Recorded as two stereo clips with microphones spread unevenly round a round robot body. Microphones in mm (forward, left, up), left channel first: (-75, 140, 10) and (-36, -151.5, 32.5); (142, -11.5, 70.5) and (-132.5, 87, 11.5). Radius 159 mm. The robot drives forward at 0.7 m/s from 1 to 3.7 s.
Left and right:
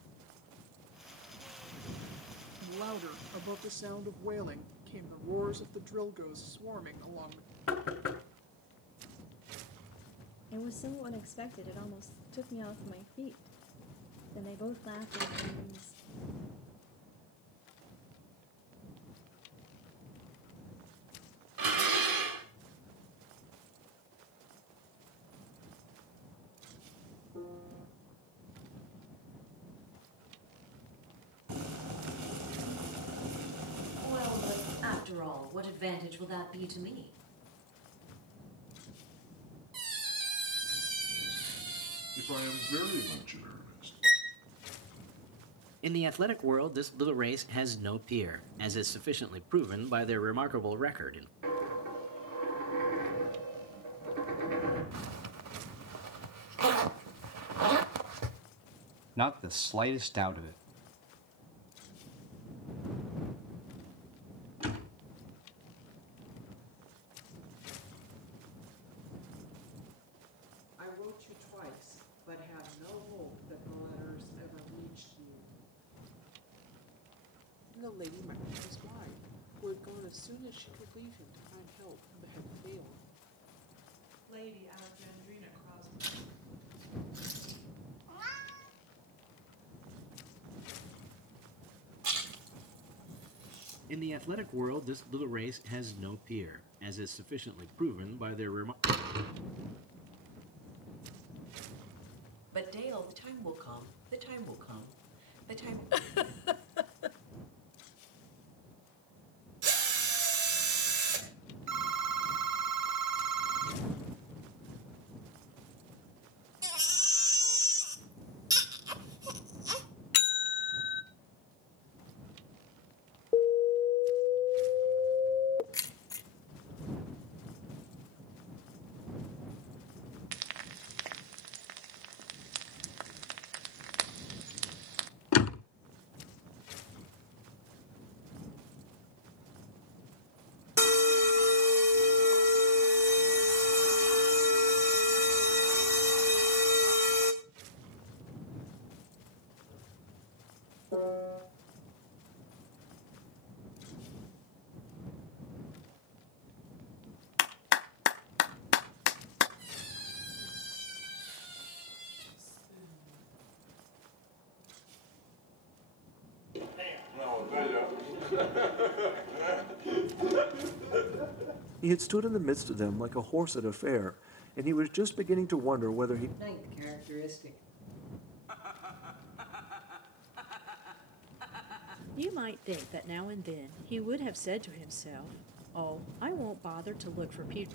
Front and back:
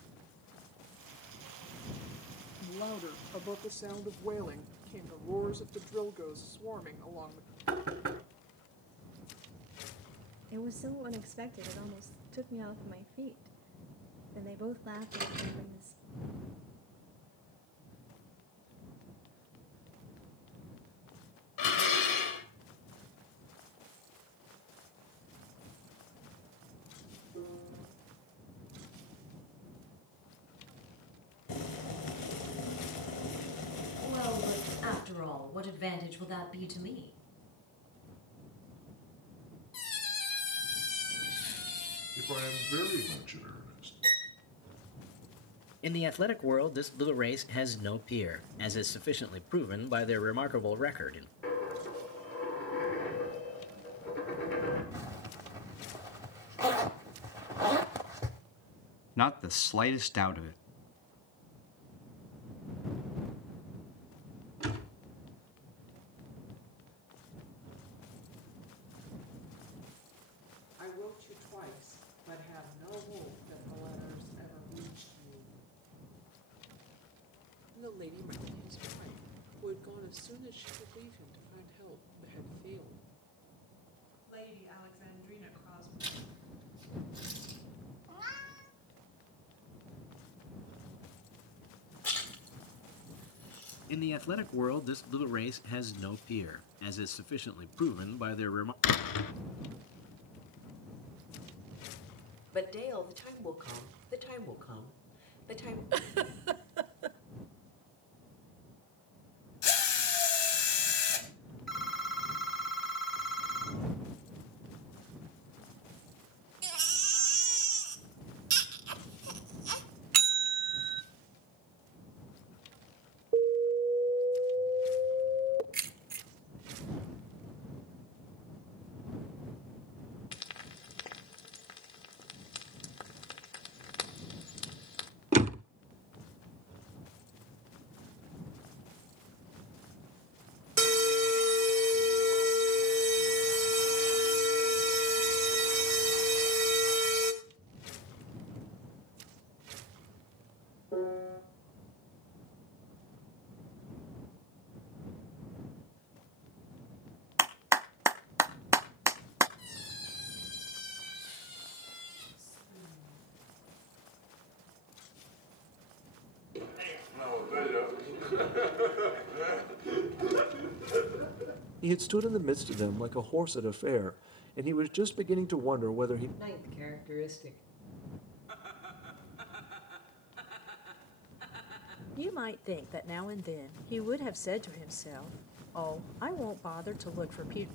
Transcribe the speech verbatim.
Louder, above the sound of wailing, came the roars of the drill ghosts swarming along the... It was so unexpected it almost took me off my feet. Then they both laughed at the memories. After all, what advantage will that be to me? If I am very much in earnest. In the athletic world, this little race has no peer, as is sufficiently proven by their remarkable record in Not the slightest doubt of it. I wrote you twice, but have no hope that the letters ever reached you. And the Lady Margaret was mine, who had gone as soon as she could leave him to find help, but had failed. Lady Alexandrina Crosby. In the athletic world, this little race has no peer, as is sufficiently proven by their remar- But Dale, the time will come. The time will come. The time... He had stood in the midst of them like a horse at a fair, and he was just beginning to wonder whether he... Ninth characteristic. You might think that now and then he would have said to himself, "Oh, I won't bother to look for people."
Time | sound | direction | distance
2.6 | a woman speaking | 70° right | 1.0 m
7.7 | knocking | 130° left | 2 m
10.5 | a woman speaking | 155° left | 1.0 m
14.9 | a microwave | 140° right | 4 m
21.6 | dishes clattering | 75° right | 2 m
27.3 | a piano | 135° right | 5 m
31.5 | boiling | 50° right | 4 m
34.0 | a woman speaking | 80° right | 6 m
39.7 | a squeak | 60° right | 2.0 m
42.2 | a man speaking | 115° right | 5.5 m
44.0 | a violin | 175° right | 1.1 m
45.8 | a man speaking | 70° right | 0.8 m
51.4 | a dropped coin | 105° right | 3 m
54.9 | a zipper | 120° right | 1.1 m
59.2 | a man speaking | 15° right | 0.8 m
64.6 | a door slam | 155° right | 5 m
70.8 | a woman speaking | 115° right | 6.5 m
77.7 | a woman speaking | 160° right | 2 m
84.3 | a woman speaking | 75° right | 7.5 m
86.0 | a zipper | 125° right | 5 m
88.1 | a cat meowing | 125° right | 1.9 m
92.0 | a splash | 110° right | 2.5 m
93.9 | a man speaking | 20° right | 0.9 m
98.8 | a door slam | 25° right | 1.1 m
102.5 | a woman speaking | 105° right | 3 m
105.9 | a giggle | 125° left | 0.6 m
109.6 | a drill | 60° right | 2.0 m
111.7 | a phone ringing | 115° right | 1.2 m
116.6 | a baby crying | 160° right | 1.4 m
120.1 | a bell | 145° left | 0.7 m
123.3 | an alarm | straight behind | 1.1 m
125.7 | keys jangling | 165° left | 0.7 m
130.3 | frying | 95° right | 0.6 m
135.3 | a door slam | 105° left | 0.9 m
140.8 | an alarm | 165° right | 3 m
150.9 | a piano | 105° right | 6.5 m
157.4 | a clap | 100° left | 0.6 m
159.6 | a squeak | 65° right | 6.5 m
162.3 | a woman speaking | 75° right | 6.5 m
166.6 | laughter | 150° right | 2.5 m
171.8 | a man speaking | 165° right | 0.8 m
176.4 | a man speaking | 100° right | 7.5 m
178.5 | laughter | 145° right | 5 m
182.2 | a woman speaking | 115° right | 0.7 m